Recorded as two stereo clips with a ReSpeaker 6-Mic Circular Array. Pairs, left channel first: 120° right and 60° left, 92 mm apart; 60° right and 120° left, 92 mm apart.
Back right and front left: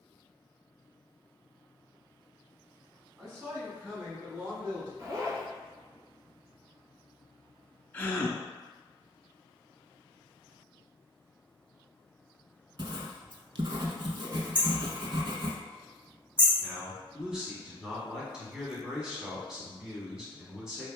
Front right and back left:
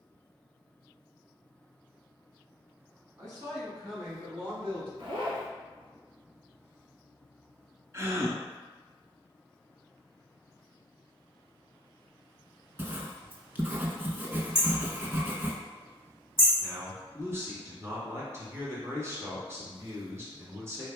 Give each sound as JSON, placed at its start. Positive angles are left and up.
{"t": 3.2, "sound": "a man speaking", "azimuth_deg": 115, "distance_m": 1.9}
{"t": 5.0, "sound": "a zipper", "azimuth_deg": 110, "distance_m": 1.0}
{"t": 7.9, "sound": "a gasp", "azimuth_deg": 175, "distance_m": 0.6}
{"t": 12.8, "sound": "writing", "azimuth_deg": 55, "distance_m": 0.6}
{"t": 14.6, "sound": "hammering", "azimuth_deg": -10, "distance_m": 1.3}
{"t": 16.6, "sound": "a man speaking", "azimuth_deg": 130, "distance_m": 1.1}